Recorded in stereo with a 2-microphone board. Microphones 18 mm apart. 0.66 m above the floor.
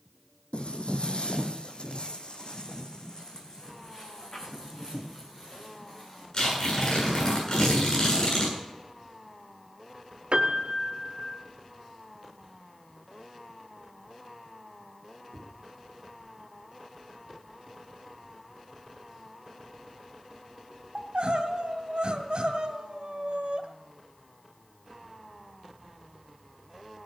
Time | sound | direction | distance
0.5 | footsteps | 65° left (ahead or behind) | 1.5 m
6.3 | tearing paper | 40° left (ahead or behind) | 9.5 m
10.3 | a piano | 65° right (ahead or behind) | 1.4 m
15.3 | tapping | 50° left (ahead or behind) | 9 m
20.9 | crying | 65° right (ahead or behind) | 2 m